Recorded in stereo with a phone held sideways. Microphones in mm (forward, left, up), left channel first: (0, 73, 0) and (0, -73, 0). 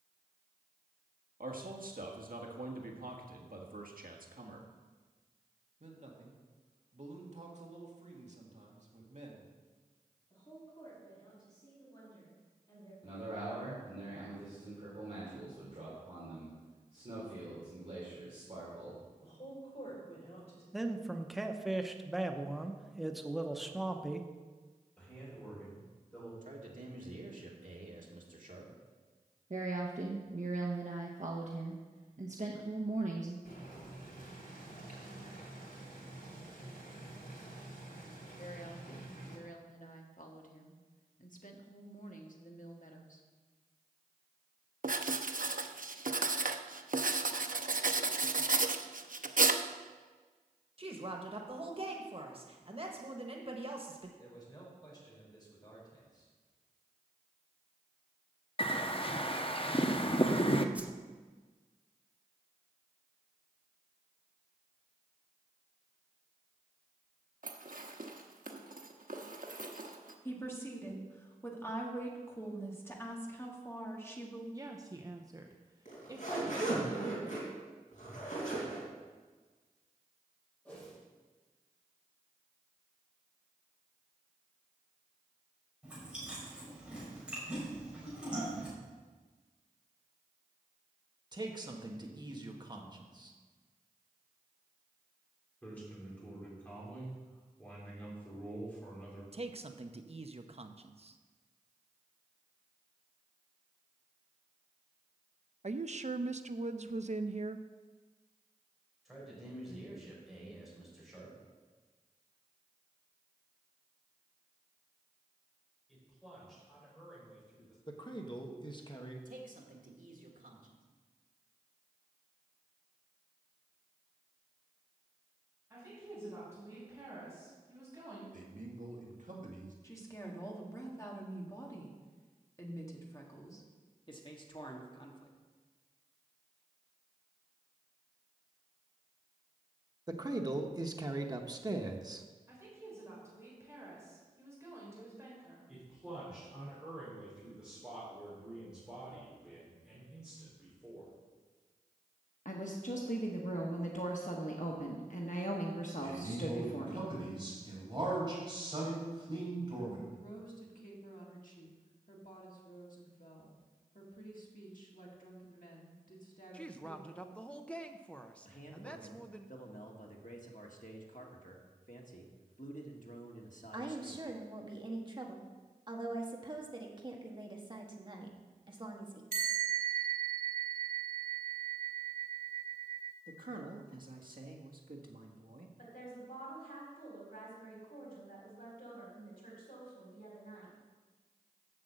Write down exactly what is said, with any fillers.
Our soul stuff is not a coin to be pocketed by the first chance comer. Meant nothing. Balloon talks a little freely sometimes, with men. The whole court went out to see the wonder, and their Another hour, and their amethyst and purple mantles would drop upon them. Snowfields and glaciers sparkle. The whole court went out to Then from Catfish to Babylon, it's a little swampy. A hand organ. Philip tried to damage the airship, eh? asked Mister Sharp. Very often, Muriel and I followed him, and spent whole mornings Very often, Muriel and I followed him, and spent whole mornings in the mill meadows. She's rounded up the whole gang for us, and that's more than anybody else has been. There was no question of this with our tanks. He proceeded, with irate coolness, to ask how far she will. Yes, he answered. If Take something to ease your conscience. Thurston retorted calmly, winding up the roll for another. Take something to ease your conscience. Are you sure Mister Woods was in here? Tried to damage the airship, eh? asked Mister Sharp. It plunged unerringly through the. The cradle is carried. Take something to ease your conscience. I think he was about to leave Paris. He was going. They mingle in companies. She scared all the breath out of me body, admitted Freckles, his face torn with conflict. The cradle is carried upstairs. I think he was about to leave Paris. He was going to his banker. It plunged unerringly through the spot where Brienne's body had been an instant before. I was just leaving the room when the door suddenly opened, and Naomi herself they stood before me. Companies in large, sunny, clean doorway. Rose did caper on her cheek, her bodice rose and fell. Her pretty speech, like drunken men, did stagger. She's rounded up the whole gang for us, and, and that's more than. Philomel, by the grace of our stage carpenter, Fancy, fluted and droned in a side. I am sure there won't be any trouble, although I suppose that it can't be laid aside tonight, as long as he. The Colonel, as I say, was good to my boy. But there's a bottle half full of raspberry cordial that was left over from the church social the other night.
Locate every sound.
1.4 s a man speaking: 75° right (ahead or behind), 1.6 m
5.8 s a man speaking: 55° right (ahead or behind), 1.9 m
10.3 s a woman speaking: 30° left (ahead or behind), 5.5 m
13.0 s a man speaking: 40° right (ahead or behind), 3 m
19.2 s a woman speaking: 45° left (ahead or behind), 5 m
20.7 s a man speaking: centre (ahead or behind), 0.8 m
25.0 s a man speaking: 10° left (ahead or behind), 5 m
26.4 s a man speaking: 65° right (ahead or behind), 2 m
29.5 s a woman speaking: 55° right (ahead or behind), 1.1 m
33.5 s boiling: 85° left, 3 m
38.4 s a woman speaking: 65° left (ahead or behind), 1.4 m
44.8 s writing: 65° right (ahead or behind), 0.6 m
50.8 s a woman speaking: 40° right (ahead or behind), 1.2 m
54.2 s a man speaking: 30° left (ahead or behind), 4 m
58.6 s a bird: 40° left (ahead or behind), 0.6 m
60.8 s a whoosh: 10° right (ahead or behind), 0.7 m
67.4 s dishes clattering: 65° right (ahead or behind), 1.0 m
70.2 s a woman speaking: 15° left (ahead or behind), 1.7 m
74.5 s a woman speaking: 25° right (ahead or behind), 0.6 m
75.8 s a zipper: 60° left (ahead or behind), 3.5 m
80.7 s a whoosh: 10° left (ahead or behind), 4.5 m
85.8 s chewing: 5° right (ahead or behind), 4.5 m
91.3 s a man speaking: 30° right (ahead or behind), 1.4 m
95.6 s a man speaking: 10° left (ahead or behind), 3.5 m
99.3 s a man speaking: 45° right (ahead or behind), 0.7 m
105.6 s a woman speaking: 50° right (ahead or behind), 0.5 m
109.0 s a man speaking: centre (ahead or behind), 4.5 m
115.9 s a man speaking: centre (ahead or behind), 5 m
117.9 s a man speaking: 30° left (ahead or behind), 1.1 m
119.2 s a man speaking: 65° right (ahead or behind), 1.8 m
125.7 s a woman speaking: 20° right (ahead or behind), 5.5 m
128.3 s a man speaking: 65° right (ahead or behind), 2 m
129.8 s a woman speaking: 20° left (ahead or behind), 1.7 m
134.1 s a man speaking: 35° left (ahead or behind), 1.5 m
140.1 s a man speaking: 25° right (ahead or behind), 0.8 m
142.5 s a woman speaking: 20° right (ahead or behind), 4.5 m
145.7 s a man speaking: 5° right (ahead or behind), 3 m
152.4 s a woman speaking: 60° left (ahead or behind), 1.0 m
156.0 s a man speaking: 30° right (ahead or behind), 5.5 m
160.1 s a woman speaking: 65° left (ahead or behind), 1.9 m
166.5 s a woman speaking: 10° left (ahead or behind), 0.6 m
168.4 s a man speaking: 60° left (ahead or behind), 1.5 m
173.7 s a woman speaking: 30° right (ahead or behind), 1.4 m
179.3 s a bell: 80° right, 1.9 m
183.3 s a man speaking: 70° right (ahead or behind), 1.5 m
185.8 s a woman speaking: 75° left (ahead or behind), 4 m